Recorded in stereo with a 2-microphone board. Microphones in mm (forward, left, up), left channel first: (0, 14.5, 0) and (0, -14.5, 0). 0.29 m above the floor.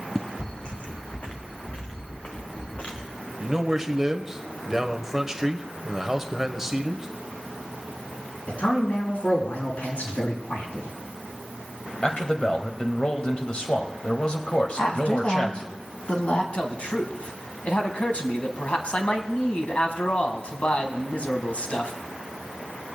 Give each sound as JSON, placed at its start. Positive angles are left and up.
{"t": 0.1, "sound": "footsteps", "side_deg": 20, "distance_m": 0.5}
{"t": 3.4, "sound": "a man speaking", "side_deg": -15, "distance_m": 1.0}
{"t": 8.5, "sound": "a man speaking", "side_deg": 60, "distance_m": 4.0}
{"t": 12.0, "sound": "a man speaking", "side_deg": 35, "distance_m": 1.3}
{"t": 14.8, "sound": "a woman speaking", "side_deg": 55, "distance_m": 2.5}
{"t": 16.5, "sound": "a man speaking", "side_deg": 50, "distance_m": 1.7}